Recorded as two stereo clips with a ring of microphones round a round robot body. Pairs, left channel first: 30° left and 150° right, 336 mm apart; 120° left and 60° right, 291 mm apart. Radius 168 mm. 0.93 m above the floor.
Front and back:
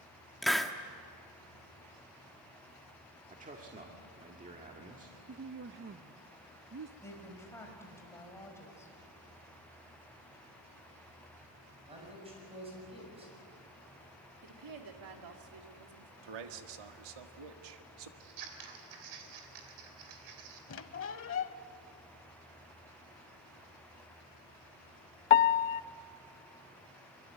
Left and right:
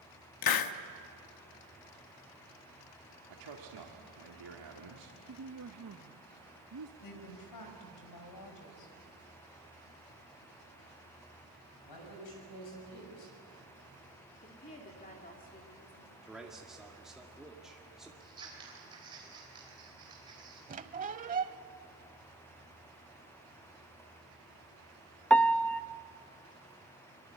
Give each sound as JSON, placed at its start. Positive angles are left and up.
{"t": 0.4, "sound": "a hiss", "azimuth_deg": 120, "distance_m": 1.0}
{"t": 3.3, "sound": "a man speaking", "azimuth_deg": -80, "distance_m": 1.9}
{"t": 5.3, "sound": "a woman speaking", "azimuth_deg": -95, "distance_m": 0.6}
{"t": 7.0, "sound": "a woman speaking", "azimuth_deg": 110, "distance_m": 4.5}
{"t": 11.8, "sound": "a man speaking", "azimuth_deg": 135, "distance_m": 7.0}
{"t": 14.4, "sound": "a woman speaking", "azimuth_deg": -175, "distance_m": 2.5}
{"t": 16.2, "sound": "a man speaking", "azimuth_deg": -150, "distance_m": 1.7}
{"t": 18.2, "sound": "scissors", "azimuth_deg": -135, "distance_m": 3.0}
{"t": 20.7, "sound": "a squeak", "azimuth_deg": -5, "distance_m": 1.0}
{"t": 25.3, "sound": "a piano", "azimuth_deg": 35, "distance_m": 0.7}